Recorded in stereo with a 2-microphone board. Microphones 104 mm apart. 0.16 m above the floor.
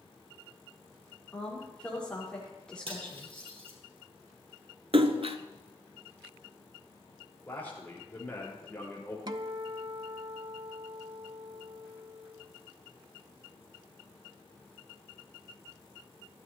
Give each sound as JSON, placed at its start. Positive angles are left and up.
{"t": 1.3, "sound": "a woman speaking", "side_deg": 10, "distance_m": 5.0}
{"t": 2.9, "sound": "cutlery clinking", "side_deg": -60, "distance_m": 2.5}
{"t": 4.9, "sound": "a splash", "side_deg": -65, "distance_m": 0.8}
{"t": 7.5, "sound": "a man speaking", "side_deg": 20, "distance_m": 4.5}
{"t": 9.3, "sound": "a guitar", "side_deg": -45, "distance_m": 0.6}